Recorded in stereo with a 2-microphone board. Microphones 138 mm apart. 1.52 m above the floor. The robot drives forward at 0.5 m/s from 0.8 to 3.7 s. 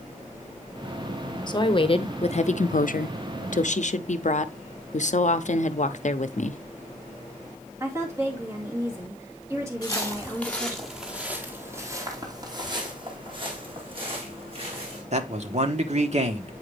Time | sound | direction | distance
1.5 | a woman speaking | 30° left (ahead or behind) | 1.0 m
7.8 | a woman speaking | 20° right (ahead or behind) | 2.5 m
9.8 | footsteps | 25° left (ahead or behind) | 1.7 m
15.1 | a man speaking | 55° right (ahead or behind) | 1.1 m